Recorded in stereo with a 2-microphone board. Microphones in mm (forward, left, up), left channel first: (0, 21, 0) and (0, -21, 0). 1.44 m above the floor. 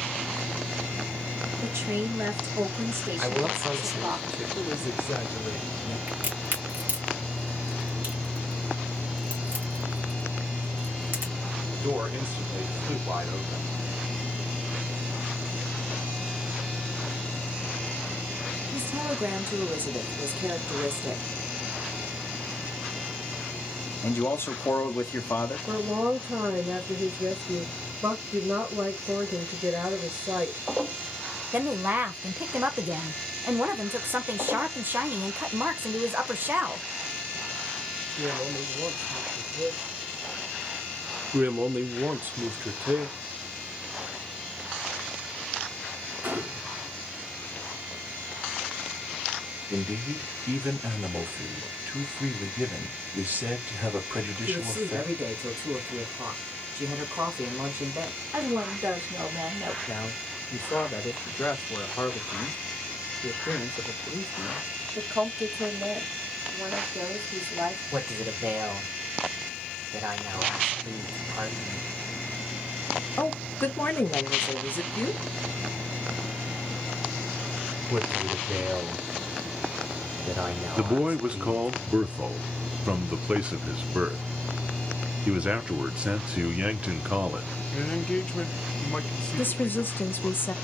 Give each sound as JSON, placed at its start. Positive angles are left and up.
{"t": 1.6, "sound": "a woman speaking", "side_deg": -80, "distance_m": 1.0}
{"t": 3.2, "sound": "a man speaking", "side_deg": -5, "distance_m": 0.7}
{"t": 4.5, "sound": "a man speaking", "side_deg": 70, "distance_m": 1.1}
{"t": 6.1, "sound": "a crack", "side_deg": -55, "distance_m": 1.8}
{"t": 11.7, "sound": "a man speaking", "side_deg": -75, "distance_m": 2.0}
{"t": 18.7, "sound": "a woman speaking", "side_deg": -45, "distance_m": 1.0}
{"t": 24.0, "sound": "a man speaking", "side_deg": 75, "distance_m": 0.8}
{"t": 25.7, "sound": "a woman speaking", "side_deg": -50, "distance_m": 1.4}
{"t": 31.5, "sound": "a woman speaking", "side_deg": -50, "distance_m": 0.8}
{"t": 38.2, "sound": "a man speaking", "side_deg": -50, "distance_m": 0.8}
{"t": 41.3, "sound": "a man speaking", "side_deg": -50, "distance_m": 0.6}
{"t": 46.2, "sound": "a gunshot", "side_deg": -55, "distance_m": 2.0}
{"t": 49.7, "sound": "a man speaking", "side_deg": -55, "distance_m": 1.9}
{"t": 54.4, "sound": "a man speaking", "side_deg": -85, "distance_m": 1.6}
{"t": 58.3, "sound": "a woman speaking", "side_deg": -80, "distance_m": 1.4}
{"t": 59.9, "sound": "a man speaking", "side_deg": 70, "distance_m": 1.1}
{"t": 65.0, "sound": "a woman speaking", "side_deg": -65, "distance_m": 1.5}
{"t": 67.9, "sound": "a man speaking", "side_deg": -70, "distance_m": 1.9}
{"t": 73.2, "sound": "a woman speaking", "side_deg": 50, "distance_m": 0.8}
{"t": 77.9, "sound": "a man speaking", "side_deg": -40, "distance_m": 1.1}
{"t": 80.8, "sound": "a man speaking", "side_deg": -30, "distance_m": 0.5}
{"t": 87.7, "sound": "a man speaking", "side_deg": 25, "distance_m": 0.6}
{"t": 89.4, "sound": "a woman speaking", "side_deg": 55, "distance_m": 0.5}